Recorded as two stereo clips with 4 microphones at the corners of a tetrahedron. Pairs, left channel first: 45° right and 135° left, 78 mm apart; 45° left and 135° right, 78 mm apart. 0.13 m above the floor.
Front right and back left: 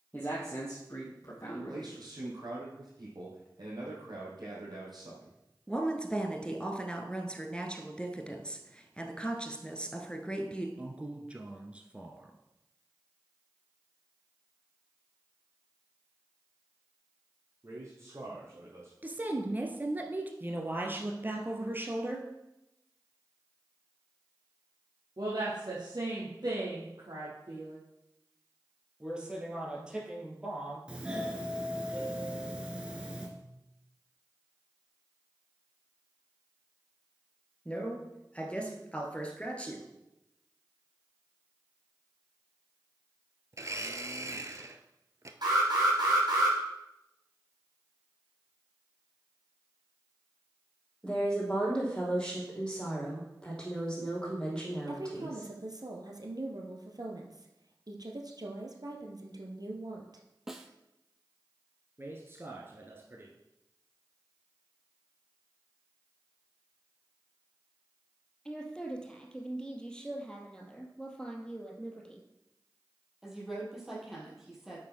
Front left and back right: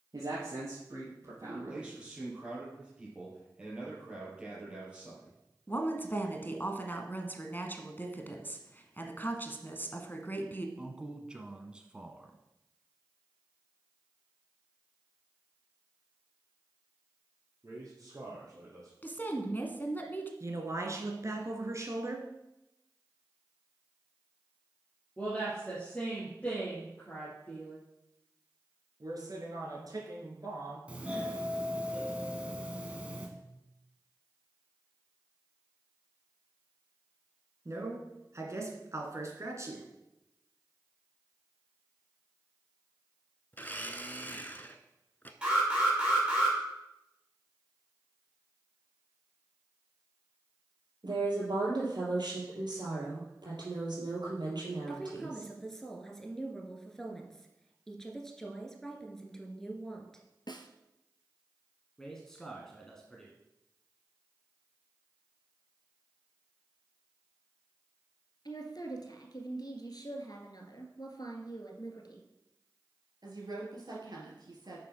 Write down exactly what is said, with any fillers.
His accents breathe profound The place relief. was soon crowded with people, and another crowd gathered outside. Woman's vanity often outruns her natural diffidence and the consciousness of her great beauty. Uncle John's farm. Raised scarves, Elizabeth. Descend, miss, and let me... Do you know why she looked back over her shoulder? Well, that's the same thing, cried Felix. We're sitting on a ticking bomb. No, I guess I'll first scratch you. There is a bond of fellowship in sorrow that knows no conventionalities. Every promise of the soul has innumerable fulfillments. Each of its joys ripens into a new want. Raised scars I thus produce. And your third attack, if indeed you should have another, will find you at liberty. As he rode beside Kenneth, he said,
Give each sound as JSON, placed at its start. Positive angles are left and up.
{"t": 0.1, "sound": "a man speaking", "azimuth_deg": -105, "distance_m": 2.5}
{"t": 1.7, "sound": "a man speaking", "azimuth_deg": 150, "distance_m": 4.5}
{"t": 5.7, "sound": "a woman speaking", "azimuth_deg": 15, "distance_m": 1.3}
{"t": 10.8, "sound": "a man speaking", "azimuth_deg": 175, "distance_m": 1.1}
{"t": 17.6, "sound": "a man speaking", "azimuth_deg": 180, "distance_m": 3.5}
{"t": 19.0, "sound": "a woman speaking", "azimuth_deg": 90, "distance_m": 1.4}
{"t": 20.4, "sound": "a man speaking", "azimuth_deg": -170, "distance_m": 1.9}
{"t": 25.2, "sound": "a woman speaking", "azimuth_deg": 120, "distance_m": 3.5}
{"t": 29.0, "sound": "a man speaking", "azimuth_deg": -150, "distance_m": 3.0}
{"t": 30.9, "sound": "a doorbell", "azimuth_deg": -170, "distance_m": 1.9}
{"t": 37.6, "sound": "a man speaking", "azimuth_deg": -110, "distance_m": 2.0}
{"t": 43.5, "sound": "a blender", "azimuth_deg": 105, "distance_m": 0.8}
{"t": 45.4, "sound": "an alarm", "azimuth_deg": 150, "distance_m": 5.5}
{"t": 51.0, "sound": "a woman speaking", "azimuth_deg": -125, "distance_m": 4.5}
{"t": 54.9, "sound": "a woman speaking", "azimuth_deg": 130, "distance_m": 1.9}
{"t": 60.5, "sound": "a snare drum", "azimuth_deg": 50, "distance_m": 1.0}
{"t": 62.0, "sound": "a man speaking", "azimuth_deg": 125, "distance_m": 1.4}
{"t": 68.5, "sound": "a woman speaking", "azimuth_deg": 30, "distance_m": 2.0}
{"t": 73.2, "sound": "a woman speaking", "azimuth_deg": -140, "distance_m": 3.5}